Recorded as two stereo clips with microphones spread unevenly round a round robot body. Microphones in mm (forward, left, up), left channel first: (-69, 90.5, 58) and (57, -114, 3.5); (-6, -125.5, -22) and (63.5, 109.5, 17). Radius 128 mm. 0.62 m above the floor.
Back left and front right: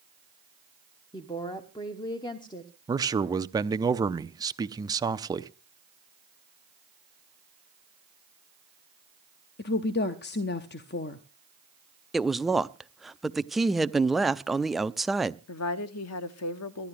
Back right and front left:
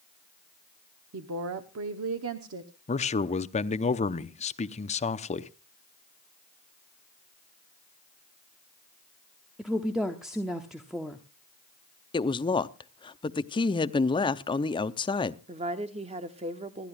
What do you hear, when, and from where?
1.1 s a woman speaking: 45° left, 1.0 m
2.9 s a man speaking: 100° right, 0.7 m
9.6 s a woman speaking: 170° left, 0.9 m
12.1 s a woman speaking: 120° right, 0.6 m
15.5 s a woman speaking: 145° left, 1.0 m